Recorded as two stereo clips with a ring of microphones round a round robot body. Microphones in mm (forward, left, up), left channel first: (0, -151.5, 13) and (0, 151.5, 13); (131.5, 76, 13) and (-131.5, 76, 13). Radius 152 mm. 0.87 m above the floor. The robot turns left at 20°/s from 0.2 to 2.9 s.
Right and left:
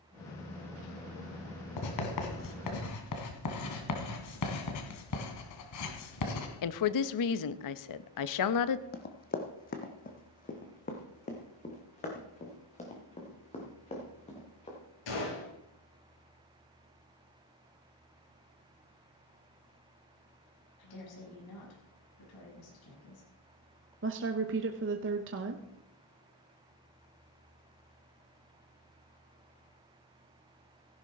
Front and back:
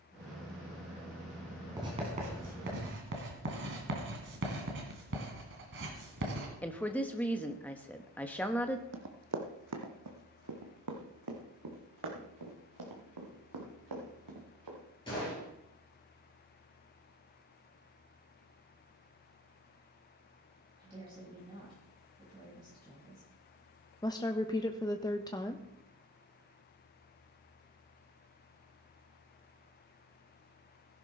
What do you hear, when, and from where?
1.8 s writing: 100° right, 2.5 m; by 6.5 s 125° right, 2.5 m
6.6 s a woman speaking: 85° right, 0.8 m
8.9 s running footsteps: 145° right, 1.3 m; by 14.8 s 160° right, 4.5 m
15.1 s a gunshot: 75° right, 5.5 m
20.8 s a woman speaking: 105° right, 7 m
24.0 s a woman speaking: 70° left, 0.9 m